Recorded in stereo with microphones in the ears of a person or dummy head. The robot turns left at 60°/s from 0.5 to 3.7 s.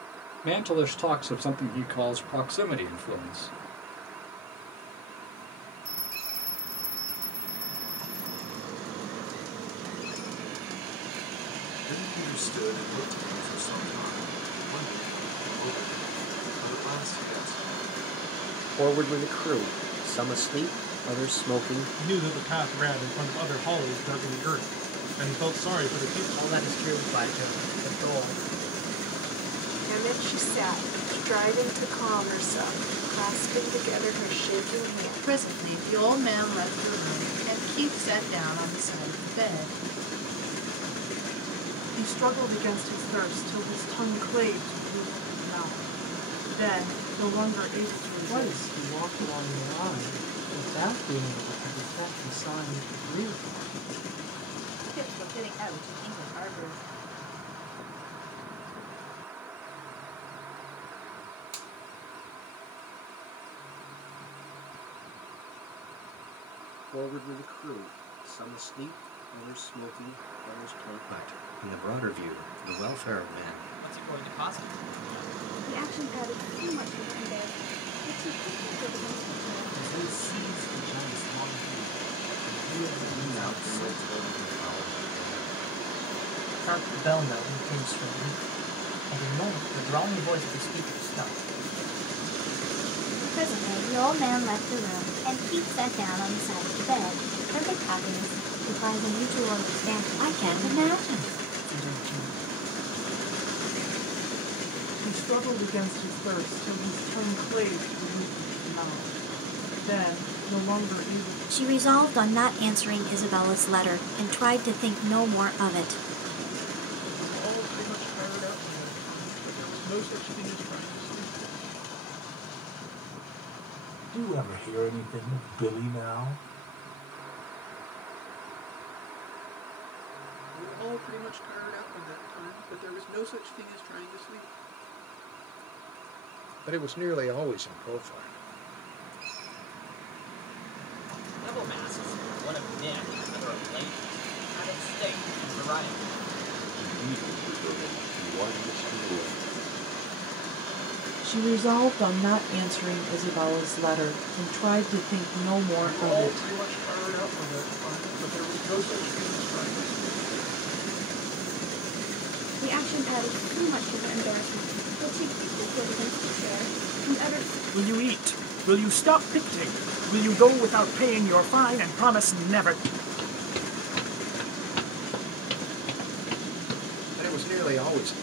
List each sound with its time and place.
0.4 s a man speaking: 45° left, 1.1 m; by 3.5 s 140° right, 1.1 m
5.8 s a bell: 30° right (ahead or behind), 0.9 m
11.8 s a man speaking: 65° left (ahead or behind), 1.2 m
18.8 s a man speaking: 5° right (ahead or behind), 0.6 m
22.0 s a man speaking: 5° right (ahead or behind), 0.7 m
26.4 s a man speaking: 40° right (ahead or behind), 1.2 m
29.9 s a woman speaking: 85° right, 0.7 m
35.3 s a woman speaking: 65° right (ahead or behind), 0.6 m
42.0 s a woman speaking: 70° right (ahead or behind), 0.7 m
48.3 s a woman speaking: 20° left (ahead or behind), 1.0 m
55.0 s a woman speaking: centre (ahead or behind), 1.6 m
61.5 s a finger snap: 30° right (ahead or behind), 1.3 m
66.9 s a man speaking: 75° left (ahead or behind), 1.4 m
71.1 s a man speaking: 65° right (ahead or behind), 0.5 m
73.8 s a man speaking: 70° left (ahead or behind), 0.6 m
75.7 s a woman speaking: 20° right (ahead or behind), 1.0 m
79.8 s a man speaking: 45° left (ahead or behind), 1.3 m
83.0 s a man speaking: 10° left (ahead or behind), 1.8 m
86.7 s a man speaking: 15° left (ahead or behind), 1.7 m
93.4 s a woman speaking: 5° right (ahead or behind), 1.2 m
97.5 s a woman speaking: 10° left (ahead or behind), 1.8 m
100.2 s a woman speaking: 25° right (ahead or behind), 1.0 m
105.0 s a woman speaking: 40° left (ahead or behind), 0.6 m
111.5 s a woman speaking: 55° right (ahead or behind), 0.6 m
117.2 s a man speaking: 65° left (ahead or behind), 0.5 m
124.1 s a man speaking: 20° left (ahead or behind), 1.5 m
130.5 s a man speaking: 45° right (ahead or behind), 0.7 m
136.7 s a man speaking: 25° right (ahead or behind), 0.6 m
141.4 s a man speaking: 10° left (ahead or behind), 1.6 m
146.8 s a man speaking: 25° right (ahead or behind), 0.7 m
151.2 s a woman speaking: 25° right (ahead or behind), 0.7 m
155.8 s a man speaking: 15° left (ahead or behind), 1.6 m
162.6 s a woman speaking: 30° right (ahead or behind), 0.8 m
167.7 s a woman speaking: 50° right (ahead or behind), 0.5 m
172.8 s running footsteps: 30° right (ahead or behind), 1.4 m; by 176.8 s 45° left (ahead or behind), 1.8 m
177.2 s a man speaking: 50° right (ahead or behind), 1.0 m